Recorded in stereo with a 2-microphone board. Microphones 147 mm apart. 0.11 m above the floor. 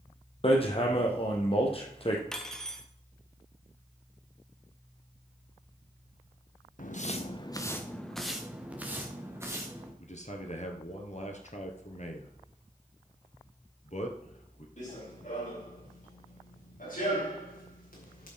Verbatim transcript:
Sledgehammer on mulch. Take. We decided to have one last try for mayor. But. Listen, uh, that's him.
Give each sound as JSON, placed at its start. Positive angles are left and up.
{"t": 0.4, "sound": "hammering", "side_deg": 40, "distance_m": 1.9}
{"t": 2.3, "sound": "cutlery clinking", "side_deg": 5, "distance_m": 1.2}
{"t": 6.8, "sound": "footsteps", "side_deg": 65, "distance_m": 1.3}
{"t": 10.0, "sound": "a man speaking", "side_deg": 50, "distance_m": 1.9}
{"t": 14.8, "sound": "running footsteps", "side_deg": 55, "distance_m": 5.0}